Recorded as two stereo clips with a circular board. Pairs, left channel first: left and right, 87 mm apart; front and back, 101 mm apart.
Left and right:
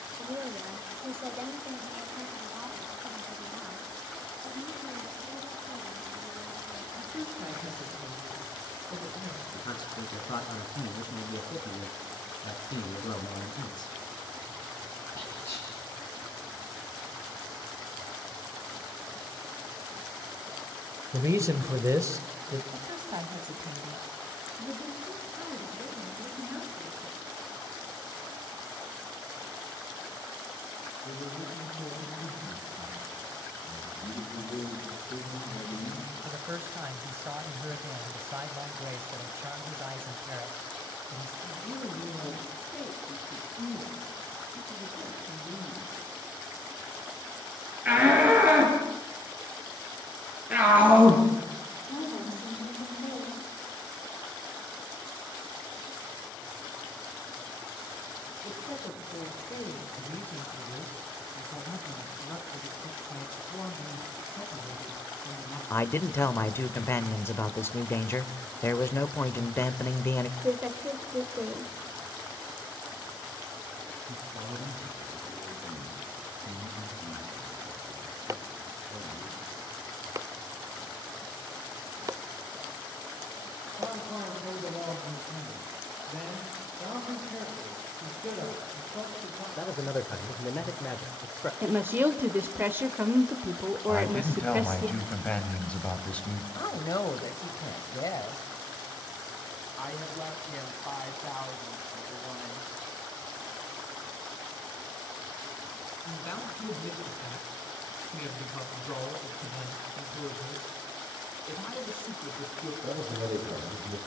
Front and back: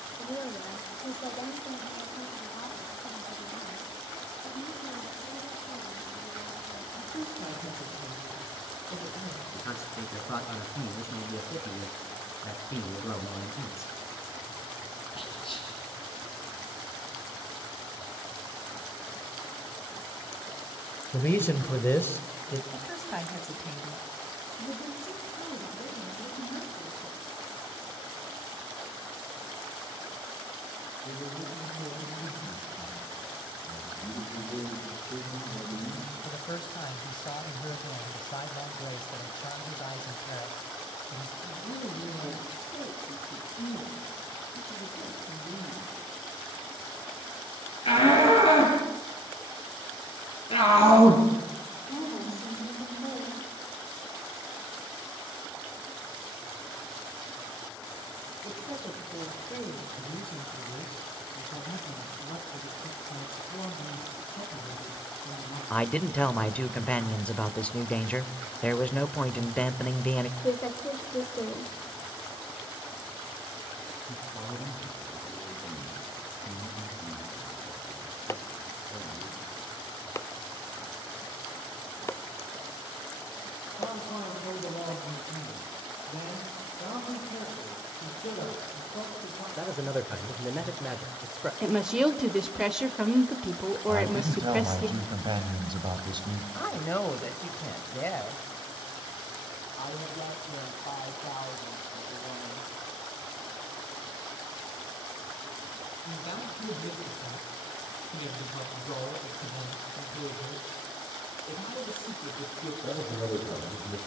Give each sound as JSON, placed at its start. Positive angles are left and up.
{"t": 0.2, "sound": "a woman speaking", "azimuth_deg": -65, "distance_m": 1.0}
{"t": 6.9, "sound": "a woman speaking", "azimuth_deg": -25, "distance_m": 7.5}
{"t": 9.5, "sound": "a man speaking", "azimuth_deg": 60, "distance_m": 3.0}
{"t": 15.2, "sound": "whispering", "azimuth_deg": 30, "distance_m": 6.0}
{"t": 21.1, "sound": "a man speaking", "azimuth_deg": -55, "distance_m": 1.4}
{"t": 22.7, "sound": "a woman speaking", "azimuth_deg": -85, "distance_m": 2.0}
{"t": 24.6, "sound": "a woman speaking", "azimuth_deg": -15, "distance_m": 5.0}
{"t": 31.0, "sound": "a man speaking", "azimuth_deg": 55, "distance_m": 7.5}
{"t": 36.2, "sound": "a man speaking", "azimuth_deg": -30, "distance_m": 1.6}
{"t": 41.4, "sound": "a woman speaking", "azimuth_deg": 10, "distance_m": 6.5}
{"t": 47.9, "sound": "a shout", "azimuth_deg": -20, "distance_m": 6.5}
{"t": 51.9, "sound": "a woman speaking", "azimuth_deg": 55, "distance_m": 9.5}
{"t": 58.4, "sound": "a woman speaking", "azimuth_deg": 50, "distance_m": 7.5}
{"t": 60.0, "sound": "a man speaking", "azimuth_deg": 25, "distance_m": 3.5}
{"t": 65.7, "sound": "a man speaking", "azimuth_deg": 65, "distance_m": 0.9}
{"t": 70.4, "sound": "a woman speaking", "azimuth_deg": -40, "distance_m": 1.3}
{"t": 74.1, "sound": "a man speaking", "azimuth_deg": -60, "distance_m": 7.0}
{"t": 78.3, "sound": "chopping", "azimuth_deg": -50, "distance_m": 0.7}
{"t": 83.8, "sound": "a man speaking", "azimuth_deg": 0, "distance_m": 7.0}
{"t": 89.6, "sound": "a man speaking", "azimuth_deg": 105, "distance_m": 1.0}
{"t": 91.6, "sound": "a woman speaking", "azimuth_deg": -105, "distance_m": 0.9}
{"t": 93.9, "sound": "a man speaking", "azimuth_deg": 165, "distance_m": 2.5}
{"t": 96.5, "sound": "a woman speaking", "azimuth_deg": 65, "distance_m": 1.8}
{"t": 99.8, "sound": "a woman speaking", "azimuth_deg": 10, "distance_m": 2.5}
{"t": 106.0, "sound": "a man speaking", "azimuth_deg": 20, "distance_m": 4.5}
{"t": 112.8, "sound": "a man speaking", "azimuth_deg": -60, "distance_m": 8.5}